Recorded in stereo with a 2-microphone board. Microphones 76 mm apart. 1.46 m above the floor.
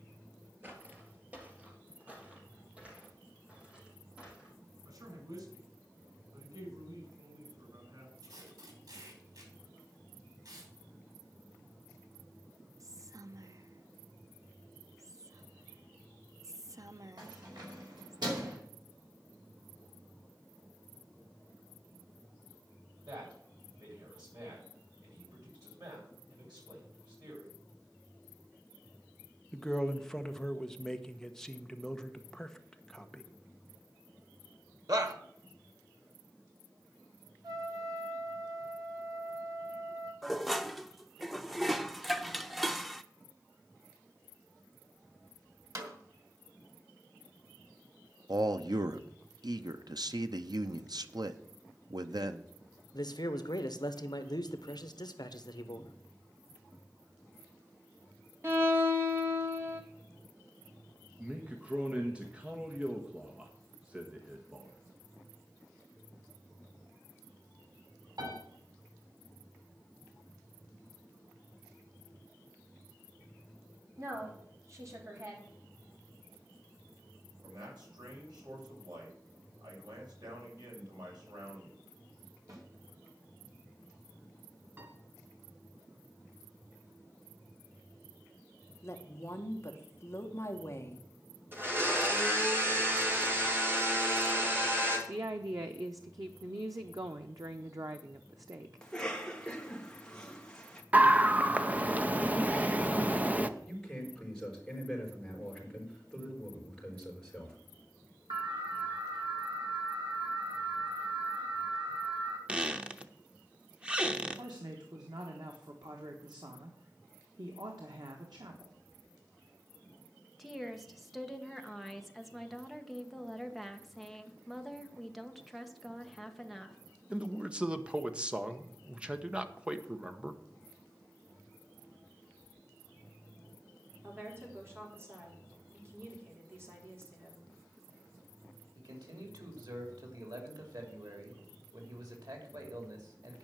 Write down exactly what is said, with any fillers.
I sure had whiskey, but it gave relief only for about half the day. Summer. Summer. Summer. That made Harris mad, and he produced his map and explained his theory. The girl in front of her was making it seem to Mildred a perfect copy. Ah! All Europe eager to see the Union split with them. This fear was greatest lest he might lose the precious dispatches that he bore. Make a cronin to Conall Yellowclaw, said the head boss. No, she shook her head. From that strange source of light, I glanced down again to my surroundings. Let one but float my way. The idea is to keep the music going during the driving of the stake. You can't please us any better than that, Washington. The little woman will tell you so herself. Parsonage was not enough for Padre Pisana. He ought to have a chapel. Tears stood in her eyes as my daughter gave the letter back, saying, Mother, we don't trust God half enough. In the words of the poet's song, which I do not quite remember. Alberto Beauchamp aside and communicated these ideas to him. He continued to observe till the eleventh of February, when he was attacked by illness and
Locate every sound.
0.6 s footsteps: 30° right (ahead or behind), 1.9 m; by 4.5 s 10° right (ahead or behind), 4.5 m
4.8 s a man speaking: 70° right (ahead or behind), 6.5 m
8.2 s tape being pulled: 70° right (ahead or behind), 5.5 m
12.8 s whispering: 55° right (ahead or behind), 0.6 m
17.2 s keys jangling: 85° right, 4.5 m
23.1 s a man speaking: 80° right, 7.5 m
29.5 s a man speaking: 5° left (ahead or behind), 1.0 m
34.9 s a shout: 55° right (ahead or behind), 1.2 m
37.4 s a trumpet: 65° right (ahead or behind), 2.0 m
40.2 s dishes clattering: centre (ahead or behind), 0.6 m
45.8 s a snare drum: 50° right (ahead or behind), 2 m
48.3 s a man speaking: 70° right (ahead or behind), 0.8 m
52.9 s a man speaking: 75° left (ahead or behind), 1.0 m
58.4 s a violin: 35° right (ahead or behind), 1.4 m
61.2 s a man speaking: 15° right (ahead or behind), 1.3 m
68.2 s a piano: 85° right, 5.5 m
74.0 s a woman speaking: 45° right (ahead or behind), 4 m
77.4 s a man speaking: 75° right (ahead or behind), 6 m
82.5 s a snare drum: 60° right (ahead or behind), 4.5 m
84.8 s a piano: 35° right (ahead or behind), 2 m
88.8 s a woman speaking: 40° left (ahead or behind), 1.6 m
91.5 s a blender: 30° right (ahead or behind), 2.5 m
95.1 s a woman speaking: 50° right (ahead or behind), 0.6 m
98.8 s a cough: 10° left (ahead or behind), 1.9 m
100.9 s a scream: 20° right (ahead or behind), 0.9 m
103.7 s a man speaking: 5° left (ahead or behind), 5 m
108.3 s an alarm: 80° right, 2.5 m
112.5 s a squeak: 15° right (ahead or behind), 0.7 m
114.2 s a man speaking: 80° right, 1.4 m
120.4 s a woman speaking: centre (ahead or behind), 1.2 m
127.1 s a man speaking: 15° right (ahead or behind), 0.9 m
134.0 s a woman speaking: 35° right (ahead or behind), 4.5 m
138.8 s a man speaking: 75° right (ahead or behind), 3 m